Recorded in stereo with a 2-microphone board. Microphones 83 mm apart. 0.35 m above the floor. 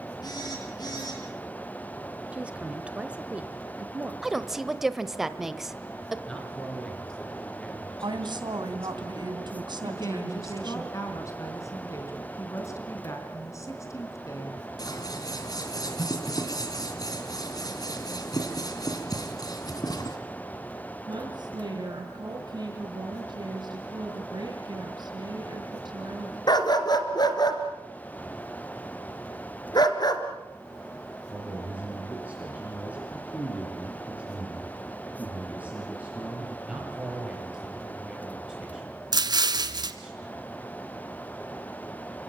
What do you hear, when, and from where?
0.2 s a phone buzzing: 55° left (ahead or behind), 7 m
2.3 s a woman speaking: 15° right (ahead or behind), 1.2 m
4.2 s a woman speaking: 5° right (ahead or behind), 1.2 m
6.3 s a man speaking: 10° left (ahead or behind), 4.5 m
8.0 s a woman speaking: 60° right (ahead or behind), 2.5 m
9.8 s a woman speaking: 35° left (ahead or behind), 4 m
14.8 s scissors: 50° left (ahead or behind), 2.5 m
21.1 s a woman speaking: 60° right (ahead or behind), 5 m
26.5 s a dog barking: 55° left (ahead or behind), 2 m
31.3 s a man speaking: 20° left (ahead or behind), 5 m
36.7 s a man speaking: 5° right (ahead or behind), 8 m
39.1 s an explosion: 60° right (ahead or behind), 1.3 m